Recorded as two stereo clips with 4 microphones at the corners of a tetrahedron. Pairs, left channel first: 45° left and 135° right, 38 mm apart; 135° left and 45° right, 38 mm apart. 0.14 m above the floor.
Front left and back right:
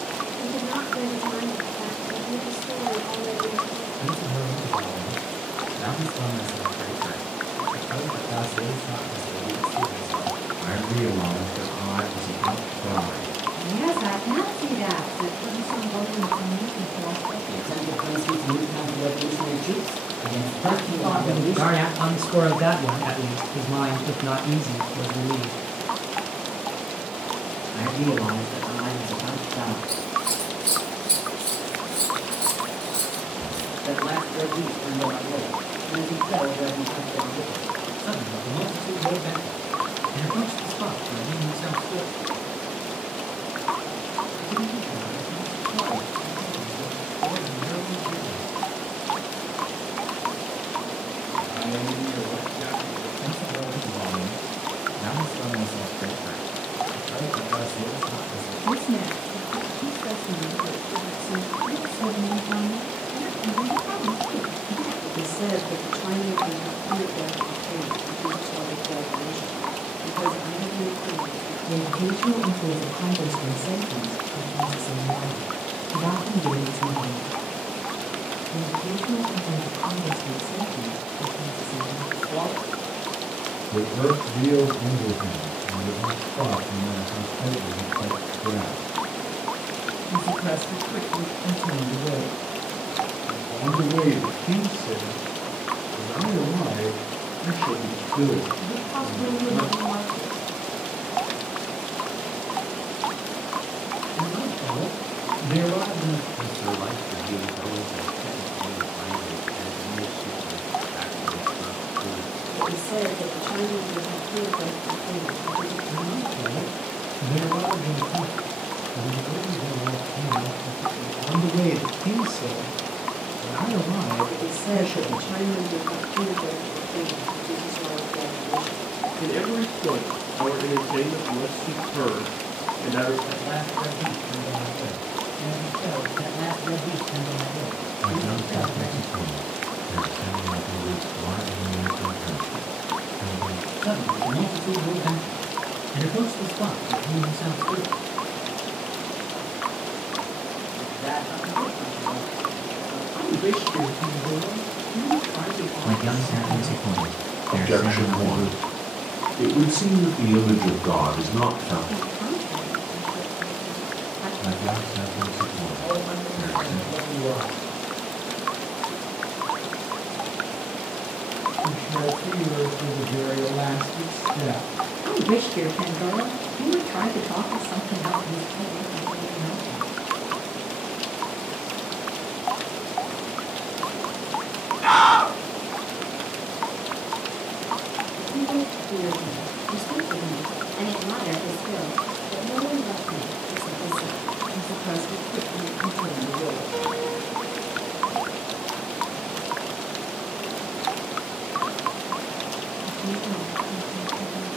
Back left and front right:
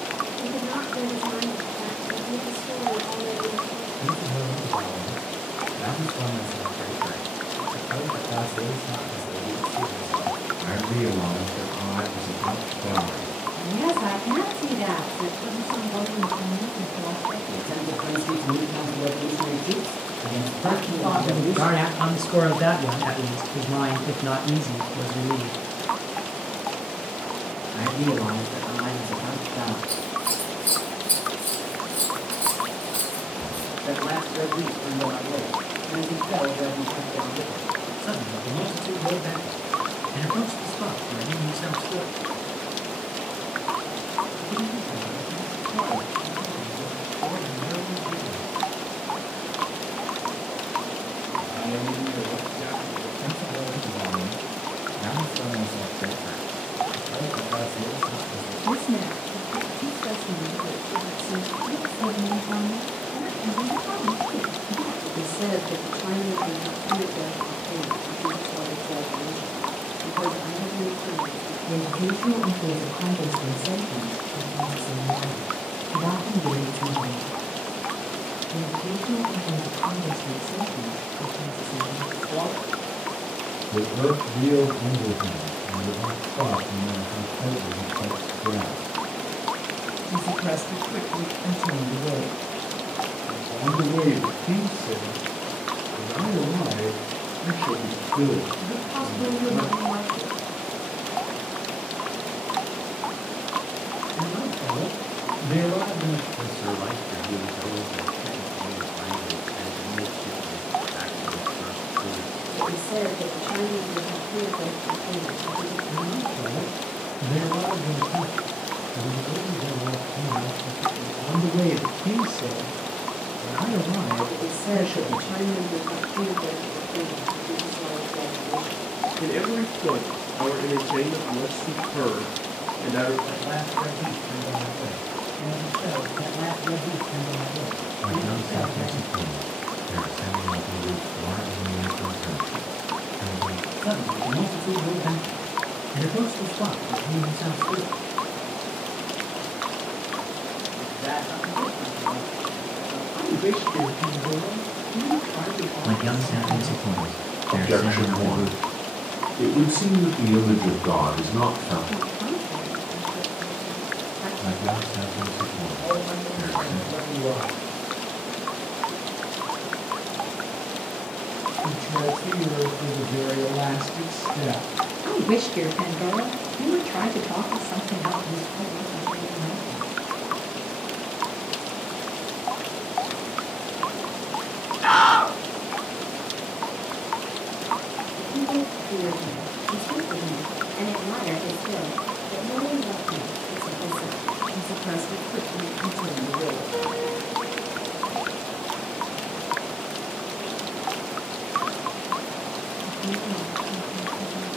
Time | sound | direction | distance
0.4 | a woman speaking | 65° right | 5.5 m
4.0 | a man speaking | 130° left | 2 m
10.6 | a man speaking | 70° right | 1.9 m
13.6 | a woman speaking | 70° right | 3 m
15.4 | a woman speaking | 60° right | 3.5 m
17.5 | a man speaking | 80° right | 5.5 m
20.6 | a man speaking | 85° right | 3 m
22.0 | a man speaking | 170° right | 1.5 m
27.7 | a man speaking | 70° right | 4.5 m
29.9 | scissors | 115° left | 2 m
33.8 | a man speaking | 80° right | 4 m
38.0 | a man speaking | 120° right | 1.4 m
44.4 | a man speaking | 170° right | 2.5 m
51.4 | a man speaking | 55° right | 2.5 m
53.2 | a man speaking | 115° left | 1.4 m
58.6 | a woman speaking | 100° left | 1.5 m
61.6 | a woman speaking | 95° right | 4 m
65.0 | a woman speaking | 45° right | 4.5 m
71.7 | a woman speaking | 50° right | 5.5 m
78.5 | a woman speaking | straight behind | 1.3 m
82.2 | a man speaking | 80° left | 1.6 m
83.7 | a man speaking | 35° right | 3.5 m
90.1 | a woman speaking | 50° left | 1.7 m
93.3 | a man speaking | 80° right | 6 m
98.6 | a woman speaking | 35° left | 1.4 m
104.2 | a man speaking | 120° left | 2 m
106.4 | a man speaking | 80° right | 1.1 m
112.5 | a woman speaking | 85° right | 4 m
115.9 | a man speaking | 140° right | 1.5 m
121.0 | a man speaking | 15° right | 1.1 m
124.3 | a woman speaking | 80° right | 4.5 m
129.2 | a man speaking | 75° left | 1.3 m
133.2 | a man speaking | 30° right | 3 m
136.2 | a man speaking | 145° left | 2.5 m
138.0 | a man speaking | 130° right | 1.2 m
143.8 | a man speaking | 65° right | 3.5 m
150.8 | a man speaking | 10° right | 1.6 m
153.2 | a woman speaking | 125° left | 2 m
155.8 | a man speaking | 90° left | 1.6 m
157.5 | a man speaking | 75° right | 4.5 m
161.9 | a woman speaking | 135° right | 1.7 m
164.4 | a man speaking | 85° right | 4 m
165.8 | a man speaking | 105° right | 3 m
171.6 | a woman speaking | 140° right | 2.5 m
175.1 | a woman speaking | 115° right | 1.7 m
178.2 | a man speaking | 120° right | 2.5 m
184.8 | a scream | 120° left | 1.1 m
188.2 | a woman speaking | 130° left | 1.8 m
194.5 | a woman speaking | 40° left | 1.2 m
196.7 | a piano | 105° left | 1.2 m
202.8 | a woman speaking | 60° right | 3.5 m